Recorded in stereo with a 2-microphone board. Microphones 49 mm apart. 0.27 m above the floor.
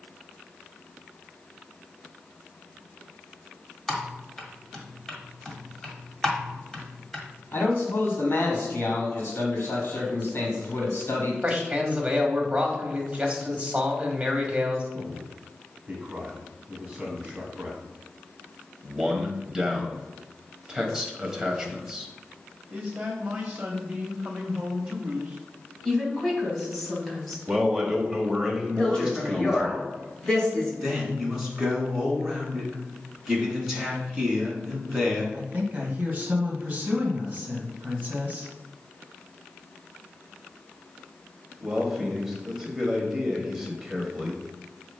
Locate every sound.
3.9 s typing on a keyboard: 10° left (ahead or behind), 1.3 m
7.5 s a man speaking: 50° left (ahead or behind), 2.0 m
11.4 s a man speaking: 30° right (ahead or behind), 1.3 m
14.9 s a man speaking: 20° right (ahead or behind), 2.5 m
18.8 s a man speaking: 15° right (ahead or behind), 1.2 m
22.7 s a man speaking: 20° right (ahead or behind), 1.3 m
25.9 s a woman speaking: centre (ahead or behind), 2 m
27.5 s a man speaking: 15° right (ahead or behind), 1.3 m
28.8 s a woman speaking: 10° left (ahead or behind), 2.5 m
30.8 s a man speaking: 10° right (ahead or behind), 2.5 m
35.3 s a woman speaking: 40° right (ahead or behind), 1.8 m
41.6 s a man speaking: 5° right (ahead or behind), 1.3 m